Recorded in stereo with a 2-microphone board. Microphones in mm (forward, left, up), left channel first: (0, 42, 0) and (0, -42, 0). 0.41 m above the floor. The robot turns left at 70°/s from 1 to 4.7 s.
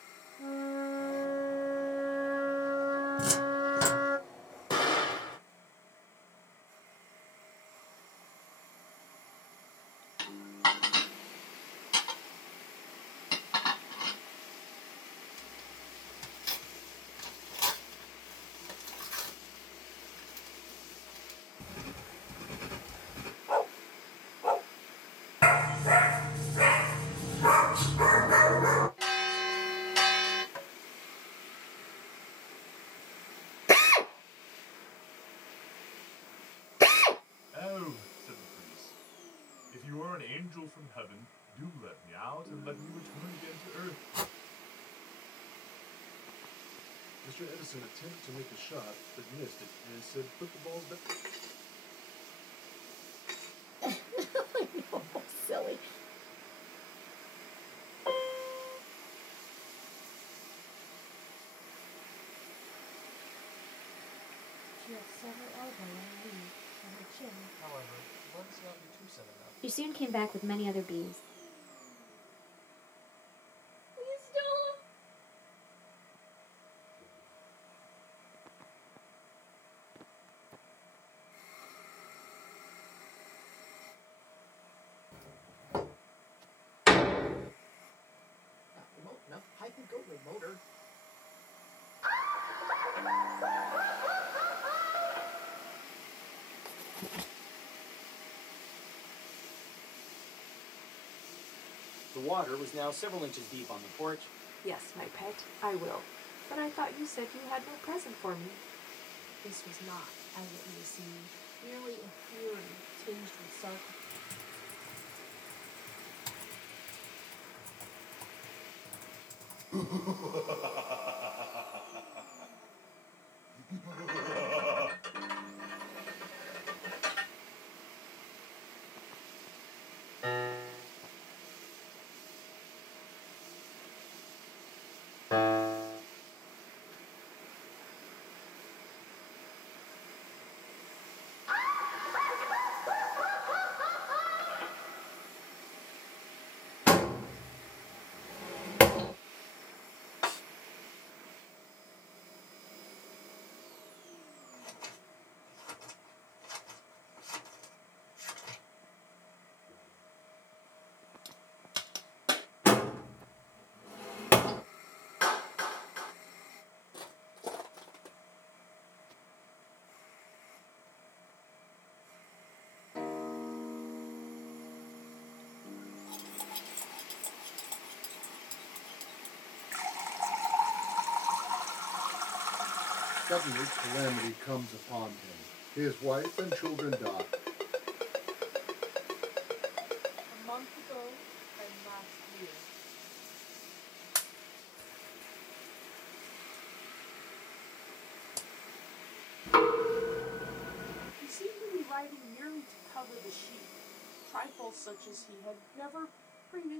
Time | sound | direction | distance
0.4 | a flute | 80° left | 0.8 m
3.2 | a cupboard door | 15° right (ahead or behind) | 0.7 m
4.7 | an explosion | 60° left (ahead or behind) | 1.6 m
10.2 | dishes clattering | 55° left (ahead or behind) | 1.3 m
15.4 | tearing paper | 40° left (ahead or behind) | 2 m
21.6 | writing | 25° right (ahead or behind) | 1.4 m
23.5 | a dog barking | 25° left (ahead or behind) | 1.4 m
25.4 | a dog barking | 65° left (ahead or behind) | 1.7 m
29.0 | a bell | 5° left (ahead or behind) | 0.8 m
30.6 | tapping | 30° left (ahead or behind) | 0.9 m
33.7 | a drill | 40° left (ahead or behind) | 0.6 m
37.5 | a man speaking | 20° left (ahead or behind) | 2 m
44.1 | a whoosh | 80° right | 1.1 m
47.2 | a man speaking | 15° left (ahead or behind) | 2.0 m
51.0 | cutlery clinking | 40° right (ahead or behind) | 0.7 m
53.8 | a giggle | 40° right (ahead or behind) | 0.8 m
58.0 | a piano | 35° left (ahead or behind) | 2.0 m
64.8 | a woman speaking | 20° left (ahead or behind) | 2 m
67.6 | a man speaking | 45° left (ahead or behind) | 2 m
69.6 | a woman speaking | 15° left (ahead or behind) | 0.8 m
74.0 | crying | 35° right (ahead or behind) | 1.3 m
85.1 | a doorbell | 30° right (ahead or behind) | 1.4 m
86.9 | a door slam | centre (ahead or behind) | 0.6 m
88.8 | a man speaking | 25° left (ahead or behind) | 1.6 m
92.0 | laughter | 35° right (ahead or behind) | 1.4 m
96.7 | writing | 15° right (ahead or behind) | 0.6 m
102.1 | a man speaking | 30° left (ahead or behind) | 1.6 m
104.6 | a woman speaking | 35° left (ahead or behind) | 1.0 m
109.4 | a woman speaking | 20° left (ahead or behind) | 1.7 m
114.0 | typing on a keyboard | 55° left (ahead or behind) | 1.7 m
119.7 | laughter | 35° right (ahead or behind) | 1.0 m
123.9 | a rattle | 30° left (ahead or behind) | 1.6 m
130.2 | a piano | 5° right (ahead or behind) | 1.6 m
135.3 | a piano | 50° left (ahead or behind) | 1.0 m
141.5 | laughter | centre (ahead or behind) | 1.1 m
146.9 | a door slam | 15° left (ahead or behind) | 0.9 m
150.2 | a snare drum | 45° left (ahead or behind) | 1.9 m
154.5 | scissors | 50° left (ahead or behind) | 1.4 m
161.2 | a crack | 60° right (ahead or behind) | 0.6 m
162.7 | a door slam | 25° left (ahead or behind) | 0.9 m
165.2 | a clap | 15° left (ahead or behind) | 1.5 m
166.9 | footsteps | 60° left (ahead or behind) | 0.8 m
172.9 | a guitar | 10° left (ahead or behind) | 1.2 m
176.1 | cutlery clinking | 65° left (ahead or behind) | 0.7 m
179.7 | a running tap | 30° right (ahead or behind) | 0.5 m
183.3 | a man speaking | centre (ahead or behind) | 1.2 m
186.2 | a ringtone | 15° left (ahead or behind) | 0.7 m
190.3 | a woman speaking | 40° left (ahead or behind) | 1.8 m
194.2 | a pop | 45° right (ahead or behind) | 1.3 m
199.5 | knocking | 50° left (ahead or behind) | 1.4 m
201.2 | a woman speaking | 30° left (ahead or behind) | 1.6 m